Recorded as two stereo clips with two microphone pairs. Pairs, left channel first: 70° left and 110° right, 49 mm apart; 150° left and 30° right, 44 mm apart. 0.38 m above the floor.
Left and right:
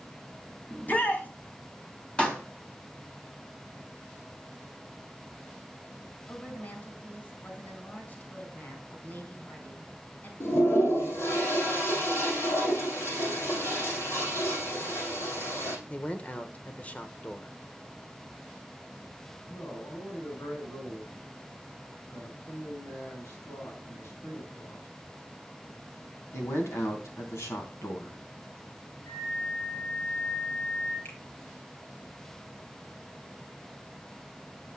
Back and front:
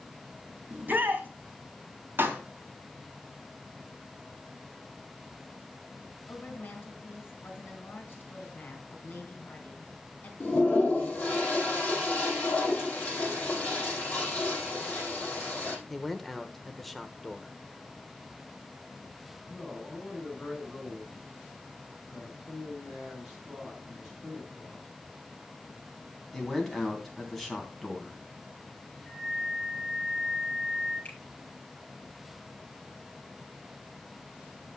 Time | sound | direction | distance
0.7 | a shout | 15° left | 2.5 m
2.2 | a pop | 5° right | 2.5 m
6.3 | a woman speaking | 115° left | 3.5 m
10.4 | a toilet flushing | 90° left | 5 m
15.9 | a man speaking | 65° left | 0.9 m
19.5 | a man speaking | 55° left | 4 m
26.3 | a man speaking | 65° left | 3 m
29.1 | a flute | 55° left | 3 m
31.1 | a finger snap | 100° left | 5 m